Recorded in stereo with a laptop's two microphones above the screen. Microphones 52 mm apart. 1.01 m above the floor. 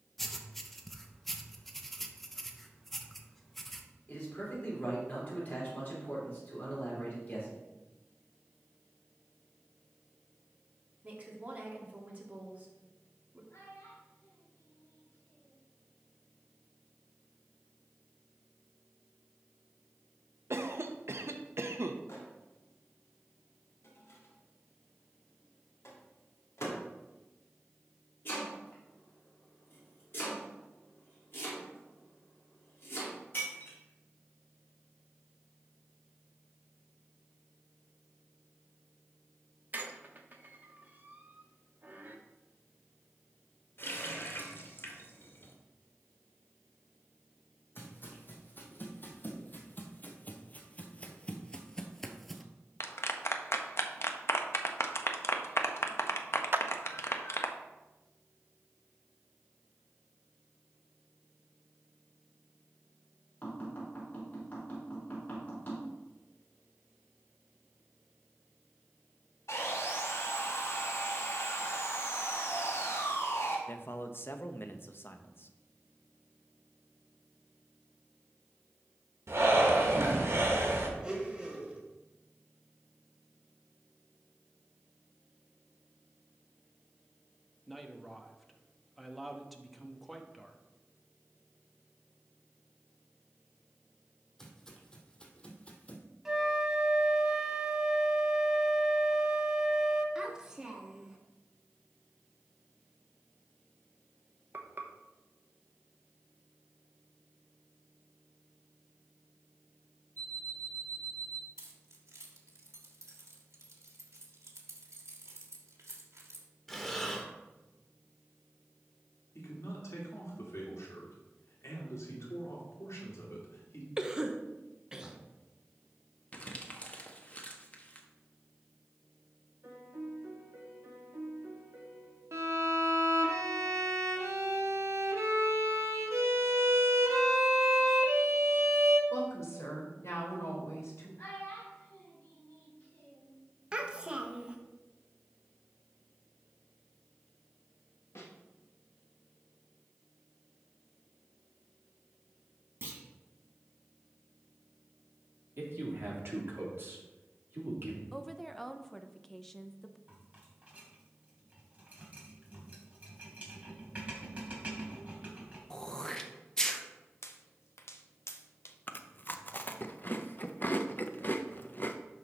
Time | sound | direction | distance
0.2 | writing | 5° left (ahead or behind) | 1.0 m
4.1 | a man speaking | 40° left (ahead or behind) | 3.5 m
11.0 | a woman speaking | 30° right (ahead or behind) | 2.5 m
13.5 | a child speaking | 50° left (ahead or behind) | 4 m
20.5 | a cough | 60° right (ahead or behind) | 0.9 m
22.1 | a microwave | 70° left (ahead or behind) | 1.9 m
28.2 | chopping | 50° left (ahead or behind) | 2.5 m
33.3 | breaking glass | 45° left (ahead or behind) | 3 m
39.7 | a squeak | 40° right (ahead or behind) | 1.1 m
43.8 | a running tap | 55° left (ahead or behind) | 2 m
47.8 | footsteps | 45° left (ahead or behind) | 2.5 m
52.8 | a clap | 60° left (ahead or behind) | 0.6 m
56.5 | a clap | 50° right (ahead or behind) | 0.5 m
63.4 | tapping | 40° left (ahead or behind) | 3.5 m
69.5 | sawing | 70° left (ahead or behind) | 1.5 m
73.7 | a man speaking | 50° left (ahead or behind) | 0.6 m
79.3 | breathing | 60° right (ahead or behind) | 1.5 m
81.0 | a blender | 20° right (ahead or behind) | 1.6 m
87.7 | a man speaking | centre (ahead or behind) | 1.2 m
94.4 | footsteps | 5° left (ahead or behind) | 2.5 m
96.2 | a flute | 10° right (ahead or behind) | 0.9 m
100.2 | a child speaking | 15° right (ahead or behind) | 1.1 m
104.5 | frying | 50° right (ahead or behind) | 1.0 m
110.2 | an alarm clock | 35° left (ahead or behind) | 2 m
111.6 | keys jangling | 80° right | 1.4 m
116.7 | breathing | 5° left (ahead or behind) | 0.9 m
119.3 | a man speaking | 85° left | 2.5 m
124.0 | a cough | 15° right (ahead or behind) | 1.0 m
126.3 | crumpling | 30° left (ahead or behind) | 1.4 m
129.6 | a piano | 60° right (ahead or behind) | 2 m
132.3 | a violin | 85° right | 0.9 m
139.1 | a woman speaking | 75° left (ahead or behind) | 3.5 m
141.2 | a child speaking | 50° left (ahead or behind) | 4.5 m
143.7 | a child speaking | 20° right (ahead or behind) | 0.8 m
148.2 | a snare drum | 70° left (ahead or behind) | 1.4 m
152.8 | a clunk | 45° right (ahead or behind) | 2 m
155.6 | a man speaking | 50° right (ahead or behind) | 3 m
158.1 | a woman speaking | 10° left (ahead or behind) | 0.7 m
160.1 | a rattle | 30° right (ahead or behind) | 3 m
165.7 | throat clearing | 15° left (ahead or behind) | 0.7 m
167.2 | a pop | 65° left (ahead or behind) | 0.7 m
168.9 | chewing | 40° left (ahead or behind) | 0.5 m